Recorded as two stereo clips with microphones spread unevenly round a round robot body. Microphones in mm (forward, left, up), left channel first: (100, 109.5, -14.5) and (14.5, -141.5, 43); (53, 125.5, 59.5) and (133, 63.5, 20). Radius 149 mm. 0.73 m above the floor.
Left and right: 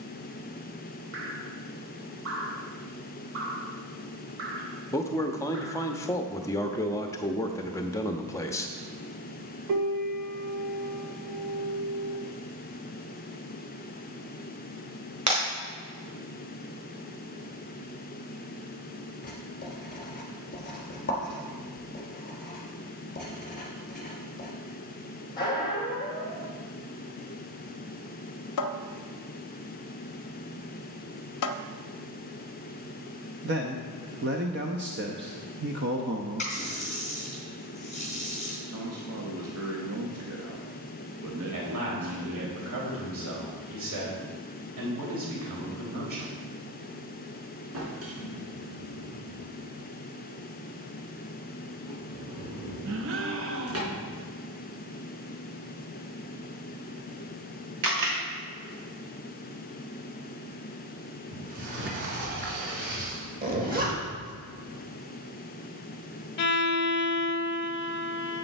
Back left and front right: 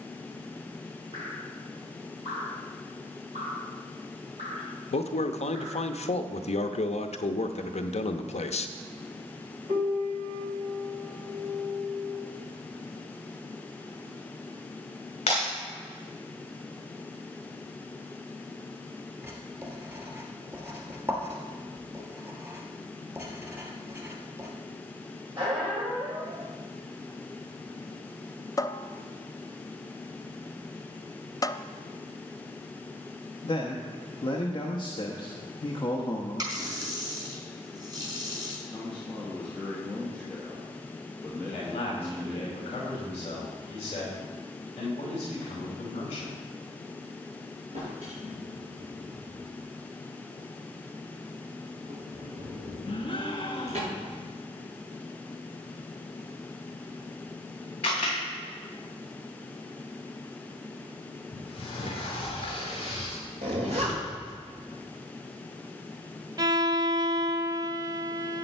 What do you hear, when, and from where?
1.1 s dripping: 70° right, 4 m
4.9 s a man speaking: 135° left, 0.7 m
9.7 s a piano: 100° right, 1.7 m
15.3 s breaking glass: straight behind, 2.5 m
19.2 s writing: 20° left, 2.5 m
25.4 s a squeak: 5° right, 5 m
28.6 s a cupboard door: 80° left, 0.7 m
33.4 s a man speaking: 155° right, 0.7 m
36.4 s a running tap: 5° left, 4 m
38.7 s a man speaking: 110° right, 1.5 m
41.5 s a man speaking: 155° right, 4 m
47.7 s a drawer: 80° right, 4.5 m
52.9 s a gasp: 155° right, 0.6 m
57.8 s a camera shutter: 135° right, 3.5 m
61.3 s a sliding door: 160° right, 3 m
63.4 s a zipper: 50° right, 2.5 m
66.4 s a violin: 25° left, 0.5 m